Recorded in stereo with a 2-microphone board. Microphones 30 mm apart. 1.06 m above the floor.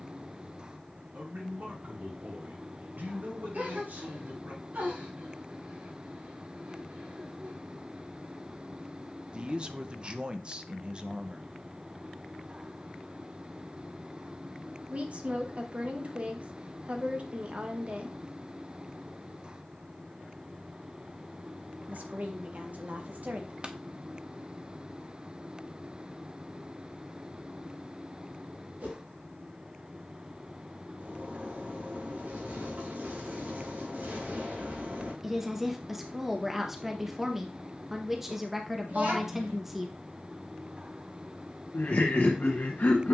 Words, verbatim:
A remarkable boy. Do you know where they left Silver Brown? These were the joints in his armor. Sweet smoke of burning twigs hovered in the autumn day. Miss Green began to laugh hysterically. It is as if a scroll were outspread before me, on which is a record of all my tendencies.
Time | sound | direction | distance
1.1 | a man speaking | 50° right (ahead or behind) | 2 m
3.5 | a gasp | 55° right (ahead or behind) | 2.5 m
9.3 | a man speaking | 35° right (ahead or behind) | 0.6 m
14.9 | a woman speaking | 45° right (ahead or behind) | 1.2 m
21.9 | a woman speaking | 60° right (ahead or behind) | 1.2 m
23.6 | a pop | 30° right (ahead or behind) | 0.5 m
28.8 | a whoosh | 80° right | 3.5 m
31.0 | a zipper | 85° right | 3.5 m
35.2 | a woman speaking | 10° right (ahead or behind) | 1.0 m
38.9 | a child speaking | 85° right | 4 m
41.7 | laughter | 65° left (ahead or behind) | 0.9 m